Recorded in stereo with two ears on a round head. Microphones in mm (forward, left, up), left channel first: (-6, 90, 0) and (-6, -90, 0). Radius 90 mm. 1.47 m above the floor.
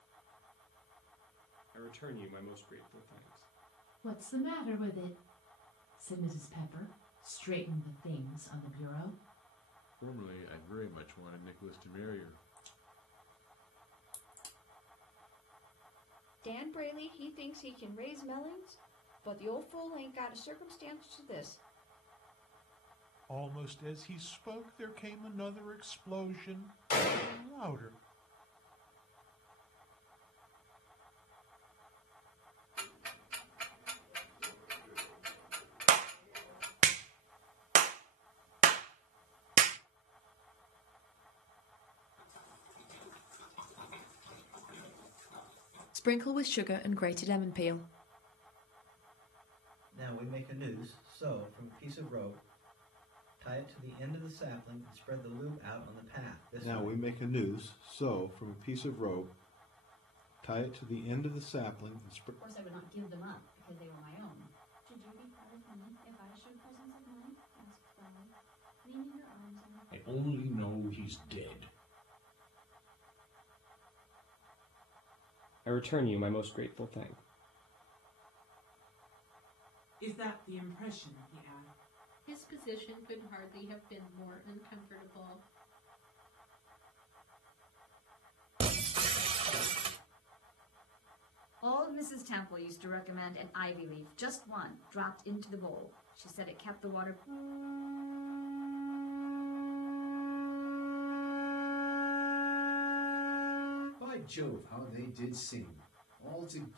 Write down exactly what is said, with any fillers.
I return you my most grateful thanks. What's the matter with it? Said Missus Pepper, straightening the things on the bureau. Formerly, I very much wanted Nicholas to marry her. Dan Brayley, he thinks he can raise melons, but the old fool ain't got a circumstance to this. Almost as he spoke, there came another explosion, louder. Sprinkle with sugar and grated lemon peel. Now we make a noose, so from a piece of rope, tie it to the end of the sapling and spread the loop out on the path. This now way. we make a noose, so from a piece of rope, tie it to the end of the sapling and spread... Of course I would not give them up, because they were my own. Should you be proud of me if I showed presence of mine? Asked Dolly, leaning her arms on the... I only know he's dead. I return you my most grateful thanks. Is that the impression he had? His position could hardly have been more uncomfortable. Old Missus Temple used to recommend an ivy leaf, just one, dropped into the bowl. She said it kept the water... By Jove, how they did sing. All together.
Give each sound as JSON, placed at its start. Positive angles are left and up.
{"t": 1.7, "sound": "a man speaking", "side_deg": 50, "distance_m": 1.6}
{"t": 4.0, "sound": "a woman speaking", "side_deg": 80, "distance_m": 1.5}
{"t": 10.0, "sound": "a man speaking", "side_deg": 75, "distance_m": 0.7}
{"t": 12.6, "sound": "a crack", "side_deg": 25, "distance_m": 1.3}
{"t": 16.4, "sound": "a woman speaking", "side_deg": 30, "distance_m": 0.9}
{"t": 23.3, "sound": "a man speaking", "side_deg": 5, "distance_m": 0.8}
{"t": 26.9, "sound": "a gunshot", "side_deg": 45, "distance_m": 1.9}
{"t": 32.8, "sound": "ticking", "side_deg": 5, "distance_m": 2.0}
{"t": 35.9, "sound": "a clap", "side_deg": -35, "distance_m": 0.6}
{"t": 42.2, "sound": "a splash", "side_deg": 40, "distance_m": 1.8}
{"t": 46.0, "sound": "a woman speaking", "side_deg": 50, "distance_m": 0.5}
{"t": 49.9, "sound": "a man speaking", "side_deg": -55, "distance_m": 2.0}
{"t": 56.6, "sound": "a man speaking", "side_deg": 30, "distance_m": 0.6}
{"t": 62.4, "sound": "a woman speaking", "side_deg": 75, "distance_m": 4.0}
{"t": 64.9, "sound": "a woman speaking", "side_deg": 5, "distance_m": 3.0}
{"t": 69.9, "sound": "a man speaking", "side_deg": 30, "distance_m": 1.3}
{"t": 75.7, "sound": "a man speaking", "side_deg": 30, "distance_m": 0.5}
{"t": 80.0, "sound": "a woman speaking", "side_deg": 75, "distance_m": 2.5}
{"t": 82.3, "sound": "a woman speaking", "side_deg": 45, "distance_m": 2.0}
{"t": 88.6, "sound": "breaking glass", "side_deg": -30, "distance_m": 0.8}
{"t": 91.6, "sound": "a woman speaking", "side_deg": 70, "distance_m": 1.2}
{"t": 97.3, "sound": "a flute", "side_deg": 15, "distance_m": 2.0}
{"t": 104.0, "sound": "a man speaking", "side_deg": 55, "distance_m": 2.5}